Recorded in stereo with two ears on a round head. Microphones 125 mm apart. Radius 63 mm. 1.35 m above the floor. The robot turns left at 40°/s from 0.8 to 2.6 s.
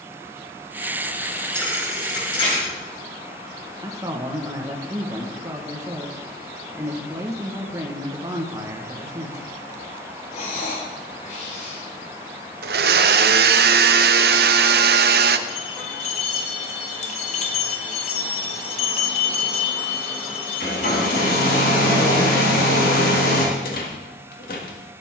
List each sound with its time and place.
1.6 s a thud: 5° left (ahead or behind), 4.5 m; by 2.6 s 45° left (ahead or behind), 4.5 m
3.8 s a man speaking: 20° right (ahead or behind), 1.6 m
10.3 s breathing: 55° left (ahead or behind), 3 m
12.6 s a blender: 80° right, 0.6 m
15.5 s a bell: 45° left (ahead or behind), 1.1 m
20.6 s a hair dryer: 75° left (ahead or behind), 3.5 m
23.6 s a rattle: 70° left (ahead or behind), 1.7 m